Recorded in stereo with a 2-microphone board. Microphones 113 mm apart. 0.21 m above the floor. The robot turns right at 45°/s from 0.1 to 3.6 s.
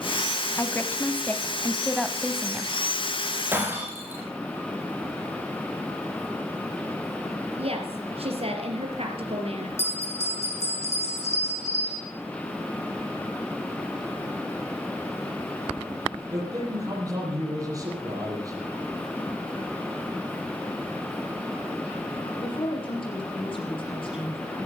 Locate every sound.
0.6 s a woman speaking: 20° left (ahead or behind), 1.0 m; by 2.7 s 10° right (ahead or behind), 1.0 m
3.5 s breaking glass: 25° right (ahead or behind), 4.5 m; by 4.2 s 20° right (ahead or behind), 4.5 m
7.6 s a woman speaking: 60° right (ahead or behind), 3.5 m
9.8 s a bell: 70° left (ahead or behind), 5.5 m
16.3 s a man speaking: 30° right (ahead or behind), 6 m
22.4 s a woman speaking: 50° left (ahead or behind), 6 m